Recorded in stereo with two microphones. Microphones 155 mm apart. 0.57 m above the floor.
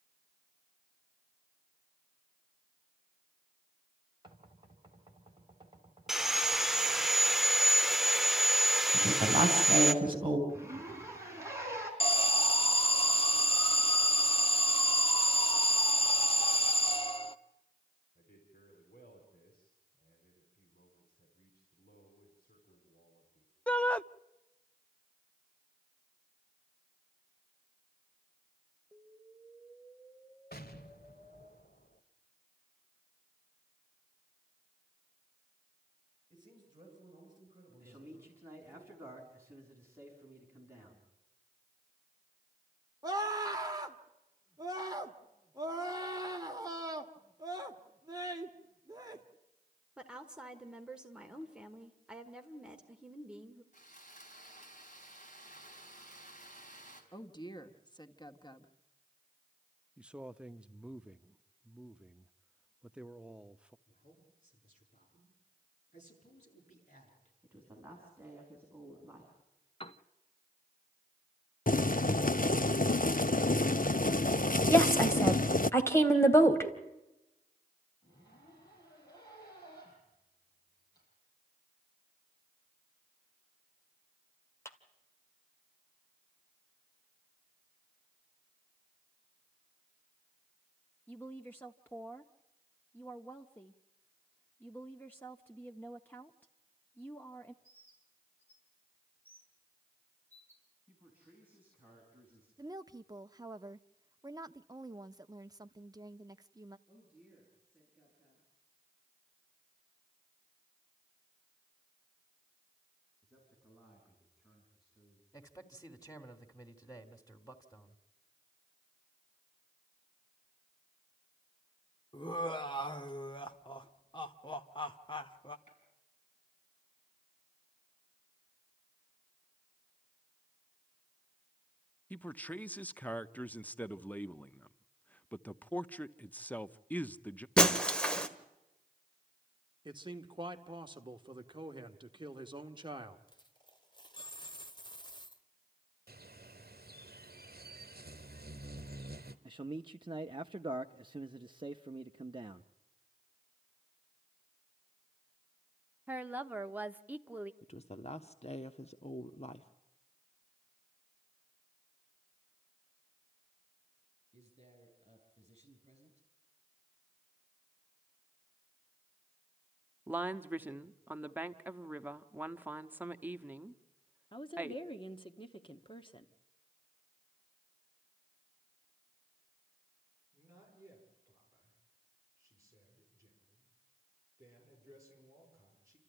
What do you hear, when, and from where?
4.2 s knocking: 30° right (ahead or behind), 3 m
6.1 s sawing: 5° right (ahead or behind), 0.7 m
8.9 s a woman speaking: 35° right (ahead or behind), 5 m
10.5 s a zipper: 15° right (ahead or behind), 4.5 m
12.0 s an alarm: 35° left (ahead or behind), 0.9 m
18.1 s a man speaking: 65° left (ahead or behind), 4 m
23.7 s a shout: 10° left (ahead or behind), 0.6 m
28.9 s an explosion: 5° right (ahead or behind), 2.5 m
30.5 s an explosion: 80° left, 1.4 m
36.3 s a man speaking: 30° right (ahead or behind), 9 m
37.8 s a man speaking: 15° right (ahead or behind), 6.5 m
43.0 s a scream: 25° right (ahead or behind), 2 m
50.0 s a woman speaking: 5° right (ahead or behind), 2 m
53.7 s sawing: 55° left (ahead or behind), 4.5 m
57.1 s a woman speaking: 30° left (ahead or behind), 1.4 m
60.0 s a man speaking: 5° right (ahead or behind), 0.7 m
63.9 s a man speaking: 50° left (ahead or behind), 8 m
67.4 s a woman speaking: 15° right (ahead or behind), 5 m
69.8 s a piano: 35° left (ahead or behind), 0.8 m
71.7 s boiling: 60° left (ahead or behind), 0.5 m
74.7 s a woman speaking: 15° left (ahead or behind), 2.5 m
78.0 s a zipper: 25° left (ahead or behind), 9 m
84.7 s a clap: 15° left (ahead or behind), 1.6 m
91.1 s a woman speaking: 10° left (ahead or behind), 0.8 m
97.6 s a bird: 10° left (ahead or behind), 6 m
100.9 s a man speaking: 10° right (ahead or behind), 5.5 m
102.6 s a woman speaking: 25° right (ahead or behind), 0.7 m
106.9 s a woman speaking: 5° right (ahead or behind), 9 m
113.2 s a man speaking: centre (ahead or behind), 6 m
115.3 s a man speaking: 20° left (ahead or behind), 1.9 m
122.1 s laughter: 30° left (ahead or behind), 1.2 m
125.7 s a gunshot: 50° left (ahead or behind), 6 m
132.1 s a man speaking: 10° left (ahead or behind), 0.6 m
137.6 s breaking glass: 5° left (ahead or behind), 1.4 m
139.8 s a man speaking: 30° right (ahead or behind), 1.3 m
143.3 s a dropped coin: 30° left (ahead or behind), 1.1 m
146.1 s a bird: 80° right, 1.0 m
149.4 s a man speaking: 30° right (ahead or behind), 0.6 m
156.1 s a woman speaking: 10° right (ahead or behind), 1.0 m
157.6 s a woman speaking: 40° left (ahead or behind), 0.8 m
164.3 s a man speaking: 40° right (ahead or behind), 6 m
170.1 s a woman speaking: 10° right (ahead or behind), 0.9 m
174.3 s a woman speaking: 30° left (ahead or behind), 1.2 m
180.3 s a man speaking: 20° right (ahead or behind), 9 m